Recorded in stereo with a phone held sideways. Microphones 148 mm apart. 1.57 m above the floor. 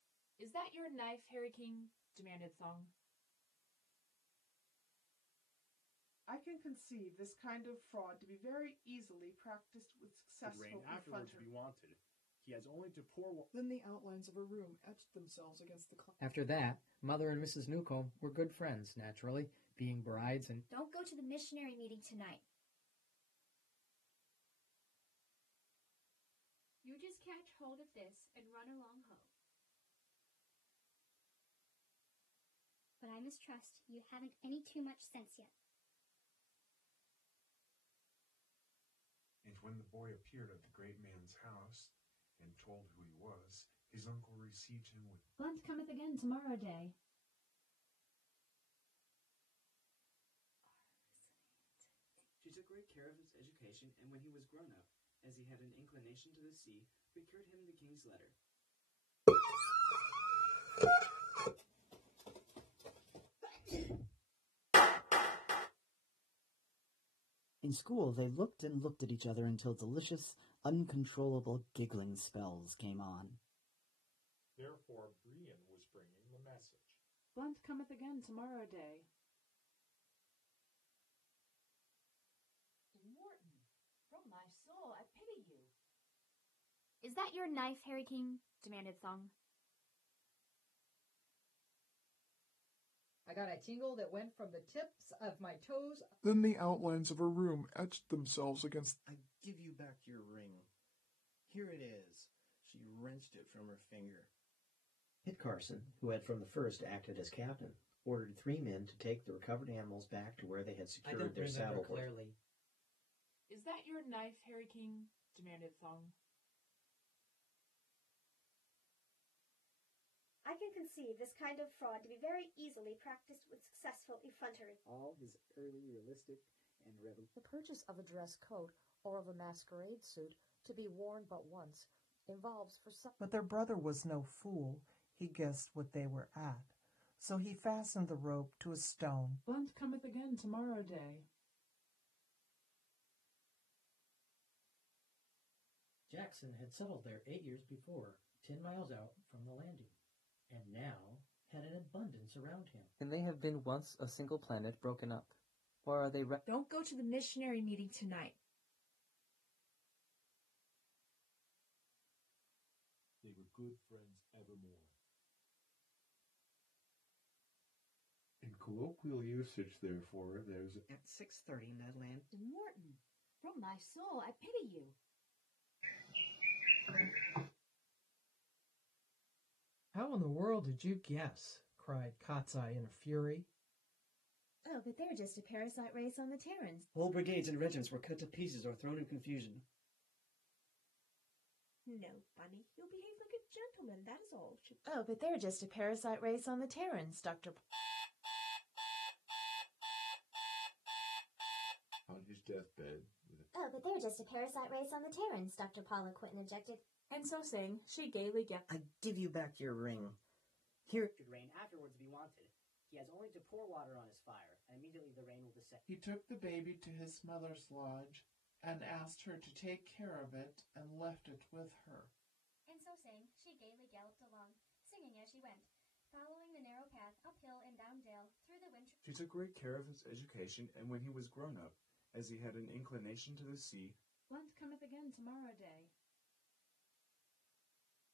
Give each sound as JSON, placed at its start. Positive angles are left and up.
{"t": 0.4, "sound": "a woman speaking", "side_deg": 60, "distance_m": 2.0}
{"t": 6.3, "sound": "a woman speaking", "side_deg": 90, "distance_m": 3.0}
{"t": 10.4, "sound": "a man speaking", "side_deg": 75, "distance_m": 1.1}
{"t": 13.5, "sound": "a woman speaking", "side_deg": 60, "distance_m": 1.5}
{"t": 16.2, "sound": "a man speaking", "side_deg": 75, "distance_m": 0.7}
{"t": 20.7, "sound": "a woman speaking", "side_deg": 75, "distance_m": 1.3}
{"t": 26.8, "sound": "a woman speaking", "side_deg": 85, "distance_m": 3.0}
{"t": 33.0, "sound": "a woman speaking", "side_deg": 60, "distance_m": 1.0}
{"t": 39.4, "sound": "a man speaking", "side_deg": 90, "distance_m": 3.0}
{"t": 45.4, "sound": "a woman speaking", "side_deg": 40, "distance_m": 1.6}
{"t": 50.6, "sound": "whispering", "side_deg": 75, "distance_m": 1.4}
{"t": 52.4, "sound": "a man speaking", "side_deg": 80, "distance_m": 3.0}
{"t": 59.3, "sound": "a scream", "side_deg": 25, "distance_m": 1.5}
{"t": 61.6, "sound": "running footsteps", "side_deg": 45, "distance_m": 2.5}
{"t": 63.4, "sound": "a sneeze", "side_deg": 80, "distance_m": 3.0}
{"t": 64.7, "sound": "a clap", "side_deg": 55, "distance_m": 1.4}
{"t": 67.6, "sound": "a man speaking", "side_deg": 35, "distance_m": 0.5}
{"t": 74.6, "sound": "a man speaking", "side_deg": 70, "distance_m": 1.8}
{"t": 77.4, "sound": "a woman speaking", "side_deg": 70, "distance_m": 2.5}
{"t": 82.9, "sound": "a woman speaking", "side_deg": 85, "distance_m": 3.0}
{"t": 87.0, "sound": "a woman speaking", "side_deg": 15, "distance_m": 0.6}
{"t": 93.3, "sound": "a woman speaking", "side_deg": 10, "distance_m": 1.0}
{"t": 96.2, "sound": "a woman speaking", "side_deg": 10, "distance_m": 0.5}
{"t": 99.1, "sound": "a man speaking", "side_deg": 65, "distance_m": 1.2}
{"t": 105.3, "sound": "a man speaking", "side_deg": 70, "distance_m": 1.5}
{"t": 111.0, "sound": "a man speaking", "side_deg": 75, "distance_m": 2.0}
{"t": 113.5, "sound": "a woman speaking", "side_deg": 60, "distance_m": 1.5}
{"t": 120.5, "sound": "a woman speaking", "side_deg": 80, "distance_m": 3.0}
{"t": 124.8, "sound": "a man speaking", "side_deg": 70, "distance_m": 2.5}
{"t": 127.4, "sound": "a woman speaking", "side_deg": -25, "distance_m": 0.6}
{"t": 133.2, "sound": "a woman speaking", "side_deg": -15, "distance_m": 0.7}
{"t": 139.5, "sound": "a woman speaking", "side_deg": 35, "distance_m": 1.9}
{"t": 146.1, "sound": "a man speaking", "side_deg": 60, "distance_m": 1.5}
{"t": 153.0, "sound": "a man speaking", "side_deg": 25, "distance_m": 0.5}
{"t": 156.5, "sound": "a woman speaking", "side_deg": 70, "distance_m": 1.1}
{"t": 163.2, "sound": "a man speaking", "side_deg": 40, "distance_m": 1.5}
{"t": 168.4, "sound": "a man speaking", "side_deg": 80, "distance_m": 1.3}
{"t": 170.9, "sound": "a man speaking", "side_deg": 80, "distance_m": 0.9}
{"t": 172.3, "sound": "a woman speaking", "side_deg": 75, "distance_m": 1.2}
{"t": 175.8, "sound": "a bird", "side_deg": -30, "distance_m": 0.9}
{"t": 179.9, "sound": "a woman speaking", "side_deg": 0, "distance_m": 0.7}
{"t": 184.7, "sound": "a woman speaking", "side_deg": 85, "distance_m": 0.8}
{"t": 186.9, "sound": "a man speaking", "side_deg": 75, "distance_m": 1.2}
{"t": 191.9, "sound": "a woman speaking", "side_deg": 75, "distance_m": 1.0}
{"t": 194.9, "sound": "a woman speaking", "side_deg": 0, "distance_m": 0.8}
{"t": 197.7, "sound": "an alarm clock", "side_deg": 35, "distance_m": 1.7}
{"t": 202.1, "sound": "a man speaking", "side_deg": 60, "distance_m": 1.3}
{"t": 203.5, "sound": "a woman speaking", "side_deg": 30, "distance_m": 1.5}
{"t": 207.1, "sound": "a woman speaking", "side_deg": 25, "distance_m": 1.2}
{"t": 208.7, "sound": "a man speaking", "side_deg": 20, "distance_m": 1.1}
{"t": 211.2, "sound": "a man speaking", "side_deg": 70, "distance_m": 3.0}
{"t": 215.9, "sound": "a woman speaking", "side_deg": 80, "distance_m": 2.5}
{"t": 222.7, "sound": "a woman speaking", "side_deg": 80, "distance_m": 3.5}
{"t": 229.0, "sound": "a man speaking", "side_deg": 20, "distance_m": 1.3}
{"t": 234.3, "sound": "a woman speaking", "side_deg": 90, "distance_m": 2.0}